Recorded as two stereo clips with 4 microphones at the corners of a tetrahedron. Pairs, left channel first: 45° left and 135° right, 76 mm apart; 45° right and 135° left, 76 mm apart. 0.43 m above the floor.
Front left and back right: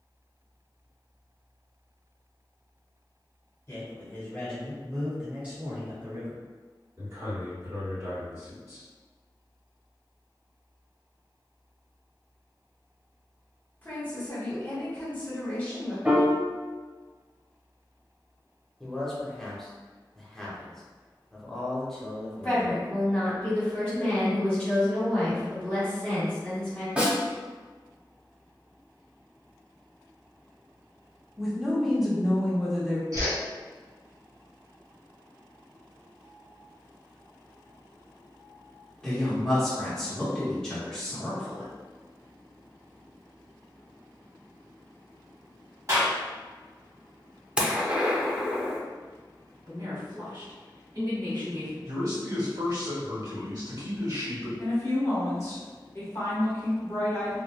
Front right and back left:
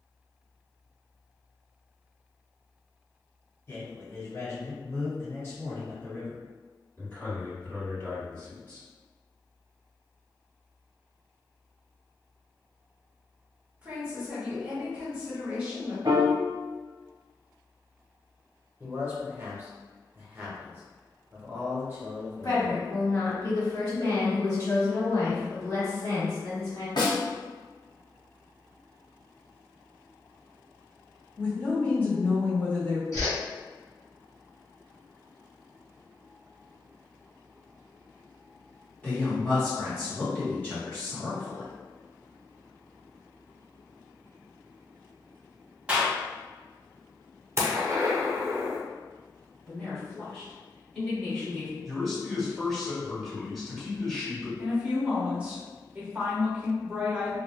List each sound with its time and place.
3.7 s a man speaking: straight ahead, 1.6 m; by 6.4 s 105° right, 1.6 m
7.0 s a man speaking: 100° right, 1.8 m
13.8 s a woman speaking: 85° left, 1.3 m
16.1 s a piano: 150° left, 0.5 m
18.8 s a man speaking: 125° left, 0.8 m
22.4 s a woman speaking: 20° right, 1.5 m
27.0 s a snare drum: 60° right, 1.0 m
31.4 s a woman speaking: 55° right, 0.8 m
33.1 s a whoosh: 90° right, 1.9 m
39.0 s a woman speaking: 25° right, 0.9 m
45.9 s a clap: 155° right, 1.4 m
47.6 s a gunshot: 155° left, 0.5 m
49.7 s a woman speaking: 125° right, 1.9 m
51.8 s a man speaking: 130° right, 1.3 m
54.6 s a woman speaking: 70° left, 1.0 m